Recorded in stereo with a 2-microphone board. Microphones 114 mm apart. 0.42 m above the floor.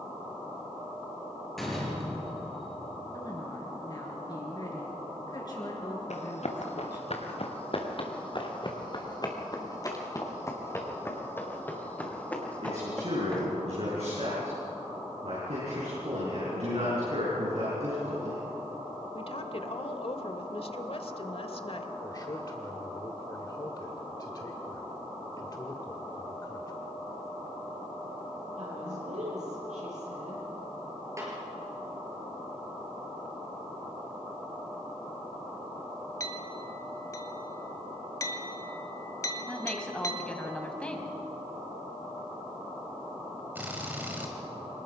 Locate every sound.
1.6 s a door slam: 5° left (ahead or behind), 5.5 m
3.1 s a woman speaking: 35° left (ahead or behind), 5.5 m
6.1 s running footsteps: 70° left (ahead or behind), 3 m; by 13.5 s 5° left (ahead or behind), 5.5 m
12.6 s a man speaking: 60° right (ahead or behind), 6.5 m
19.1 s a woman speaking: 55° left (ahead or behind), 1.4 m
22.0 s a man speaking: 35° left (ahead or behind), 1.1 m
28.6 s a woman speaking: 75° right (ahead or behind), 9.5 m
31.2 s a snare drum: 25° right (ahead or behind), 5 m
36.2 s a clink: 30° left (ahead or behind), 1.4 m
39.5 s a woman speaking: 10° left (ahead or behind), 2.5 m
43.5 s a drill: 15° right (ahead or behind), 2.5 m